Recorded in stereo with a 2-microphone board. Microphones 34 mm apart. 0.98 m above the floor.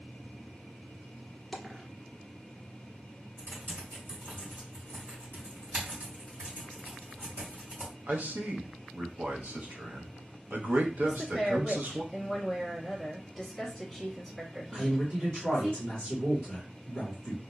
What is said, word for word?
I see, replied Sister Anne. A great dust that comes to swamp. In one way or another, disgusted Chief Inspector. I am ready to try it, Master Walter, Ralph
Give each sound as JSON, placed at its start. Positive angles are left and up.
{"t": 1.5, "sound": "a dropped coin", "side_deg": 0, "distance_m": 1.6}
{"t": 3.4, "sound": "typing on a keyboard", "side_deg": -50, "distance_m": 1.6}
{"t": 8.1, "sound": "a man speaking", "side_deg": -50, "distance_m": 0.6}
{"t": 11.0, "sound": "a woman speaking", "side_deg": 0, "distance_m": 1.3}
{"t": 14.7, "sound": "a man speaking", "side_deg": -30, "distance_m": 1.1}